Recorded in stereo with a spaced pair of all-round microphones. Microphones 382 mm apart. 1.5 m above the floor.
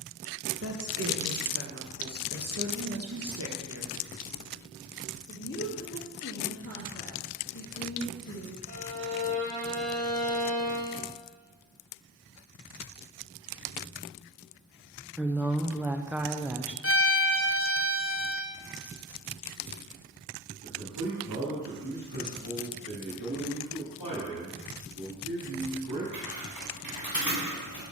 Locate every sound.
0.6 s a woman speaking: 40° right (ahead or behind), 1.3 m
5.3 s a woman speaking: 35° left (ahead or behind), 1.2 m
8.7 s a violin: 20° left (ahead or behind), 1.3 m
15.2 s a woman speaking: 5° right (ahead or behind), 0.7 m
16.8 s a violin: 35° left (ahead or behind), 0.6 m
20.6 s a man speaking: 70° right (ahead or behind), 3 m
26.1 s typing on a keyboard: 70° right (ahead or behind), 3.5 m